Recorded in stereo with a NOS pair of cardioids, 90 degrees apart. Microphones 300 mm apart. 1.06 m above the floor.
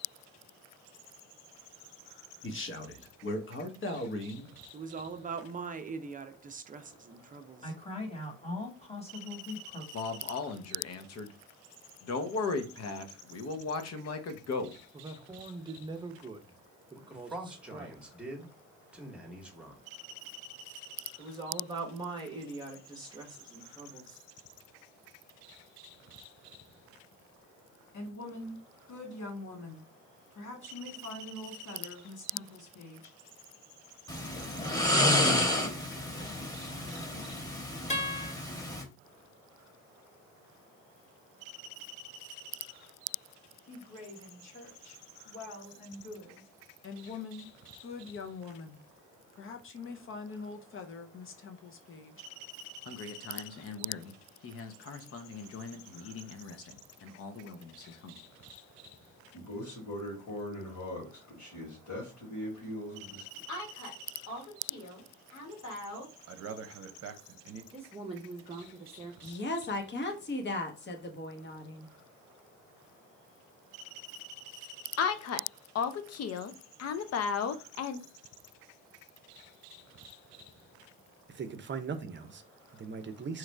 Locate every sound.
2.4 s a man speaking: 40° left, 1.1 m
4.7 s a woman speaking: 25° right, 0.5 m
7.6 s a woman speaking: 20° left, 1.4 m
9.9 s a man speaking: 50° left, 0.8 m
14.9 s a man speaking: 15° right, 0.7 m
16.9 s a man speaking: 5° right, 1.1 m
21.2 s a woman speaking: 15° right, 0.9 m
27.9 s a woman speaking: 70° left, 2.5 m
34.1 s snoring: 10° left, 1.3 m
37.9 s a guitar: 20° left, 1.0 m
43.7 s a woman speaking: 55° left, 1.5 m
46.8 s a woman speaking: 45° left, 0.8 m
52.9 s a man speaking: 50° left, 0.7 m
59.3 s a man speaking: 65° left, 2 m
63.5 s a woman speaking: 60° left, 1.7 m
66.3 s a man speaking: 50° right, 0.8 m
67.7 s a woman speaking: 20° right, 0.8 m
69.2 s a woman speaking: 35° left, 1.0 m
75.0 s a woman speaking: 55° left, 0.6 m
81.3 s a man speaking: 35° right, 0.7 m